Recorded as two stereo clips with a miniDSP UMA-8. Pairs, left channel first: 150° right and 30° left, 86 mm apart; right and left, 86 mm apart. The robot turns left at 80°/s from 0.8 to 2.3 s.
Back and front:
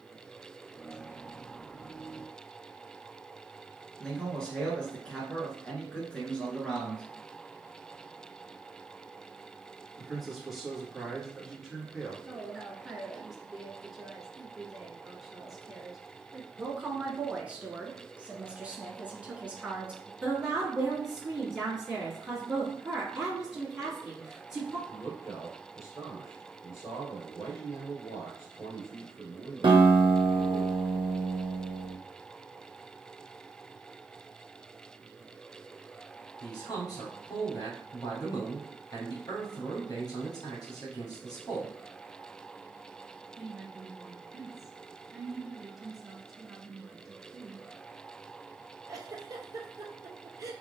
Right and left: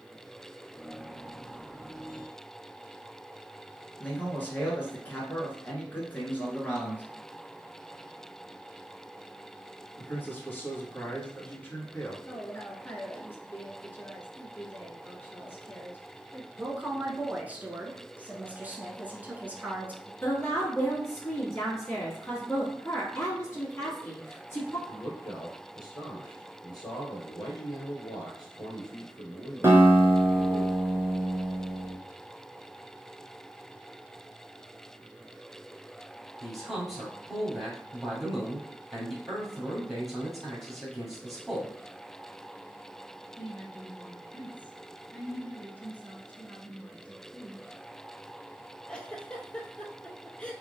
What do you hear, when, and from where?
4.0 s a man speaking: 90° right, 1.7 m
10.0 s a man speaking: 60° right, 1.8 m
12.2 s a woman speaking: 50° right, 1.4 m
16.6 s a woman speaking: 75° left, 1.1 m
20.2 s a woman speaking: 50° right, 1.9 m
24.9 s a man speaking: 105° right, 2 m
29.6 s a guitar: 35° left, 1.2 m
36.4 s a man speaking: straight behind, 2.5 m
43.4 s a woman speaking: 50° right, 1.1 m
48.9 s a giggle: 15° right, 0.8 m